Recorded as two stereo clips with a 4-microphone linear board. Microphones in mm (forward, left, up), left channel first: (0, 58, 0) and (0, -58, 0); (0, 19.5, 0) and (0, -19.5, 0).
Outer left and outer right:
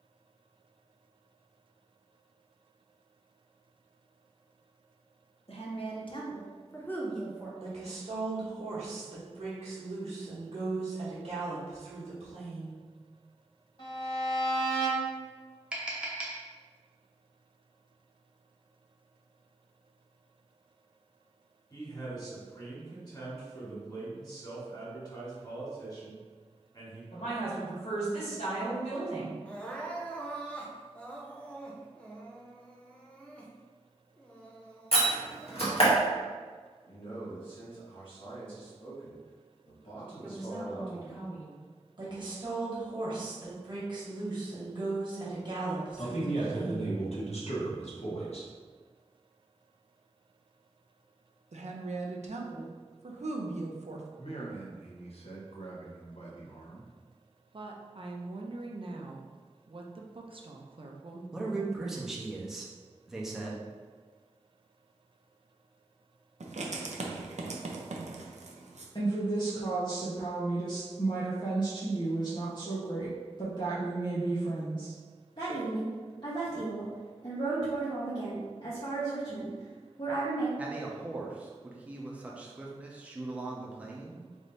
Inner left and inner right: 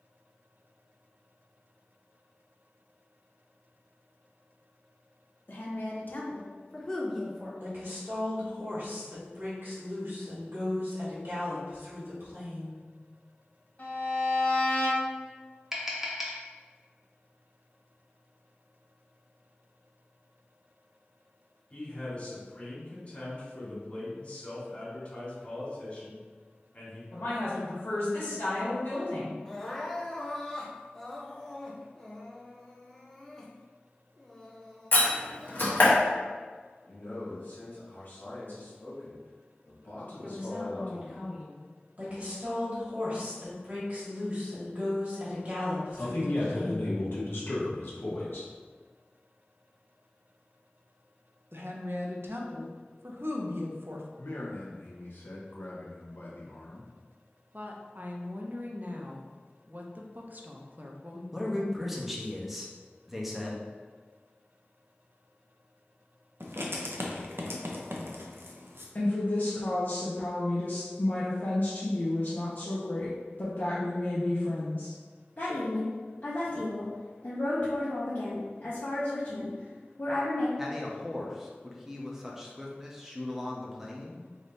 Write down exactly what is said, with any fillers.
The hand-man temple, for whom he informed. Like a stalled horse that breaks loose and goes at a gallop through the plain. He had a supreme contempt for the blatant self-advertised politician, and he... But my husband prefers this style of building. You know that since our science has spoken, the bottom is falling. Like a stalled horse that breaks loose and goes at a gallop. Nothing yet had been able to disturb his poise. The Henrietta Temple, for whom he informed. Marian, Amy said, grabbing him by the arm. But I'm wondering now what the bookstall clerk will... What a rude person she is, they said. And for this cause, said Palamedes, my offense to you is not so great, but that we may be friends. That evening, I left Evil and rode toward home again, as far as Richmond, where I remained. And a horse, would he with such swiftness shoot along the plain?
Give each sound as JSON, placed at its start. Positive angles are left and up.
{"t": 5.5, "sound": "a woman speaking", "side_deg": 60, "distance_m": 1.0}
{"t": 7.6, "sound": "a woman speaking", "side_deg": -75, "distance_m": 1.3}
{"t": 13.8, "sound": "a violin", "side_deg": 50, "distance_m": 1.3}
{"t": 15.7, "sound": "tapping", "side_deg": -10, "distance_m": 0.7}
{"t": 21.7, "sound": "a man speaking", "side_deg": 35, "distance_m": 1.7}
{"t": 27.1, "sound": "a woman speaking", "side_deg": 75, "distance_m": 1.6}
{"t": 29.4, "sound": "crying", "side_deg": 10, "distance_m": 0.6}
{"t": 34.9, "sound": "a door slam", "side_deg": 60, "distance_m": 1.1}
{"t": 36.9, "sound": "a man speaking", "side_deg": 60, "distance_m": 1.5}
{"t": 40.2, "sound": "a woman speaking", "side_deg": -30, "distance_m": 1.5}
{"t": 42.0, "sound": "a woman speaking", "side_deg": -40, "distance_m": 1.6}
{"t": 46.0, "sound": "a man speaking", "side_deg": 65, "distance_m": 1.3}
{"t": 51.5, "sound": "a woman speaking", "side_deg": -75, "distance_m": 0.6}
{"t": 54.2, "sound": "a man speaking", "side_deg": 60, "distance_m": 1.0}
{"t": 57.5, "sound": "a woman speaking", "side_deg": -50, "distance_m": 0.6}
{"t": 61.3, "sound": "a man speaking", "side_deg": -5, "distance_m": 0.7}
{"t": 66.4, "sound": "writing", "side_deg": -80, "distance_m": 0.6}
{"t": 69.0, "sound": "a woman speaking", "side_deg": 40, "distance_m": 0.7}
{"t": 75.4, "sound": "a woman speaking", "side_deg": 50, "distance_m": 0.8}
{"t": 80.6, "sound": "a man speaking", "side_deg": -10, "distance_m": 0.7}